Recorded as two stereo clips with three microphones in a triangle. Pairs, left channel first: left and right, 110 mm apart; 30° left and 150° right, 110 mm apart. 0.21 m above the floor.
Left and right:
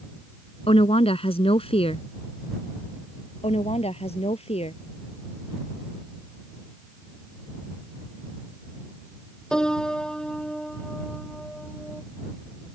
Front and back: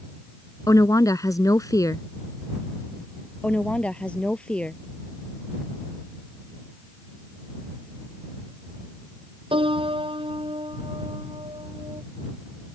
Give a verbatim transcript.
Onawanda has no fear. Onawanda has no fear.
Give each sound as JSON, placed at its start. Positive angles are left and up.
{"t": 0.7, "sound": "a woman speaking", "azimuth_deg": 85}
{"t": 3.4, "sound": "a woman speaking", "azimuth_deg": 110}
{"t": 9.5, "sound": "a piano", "azimuth_deg": 175}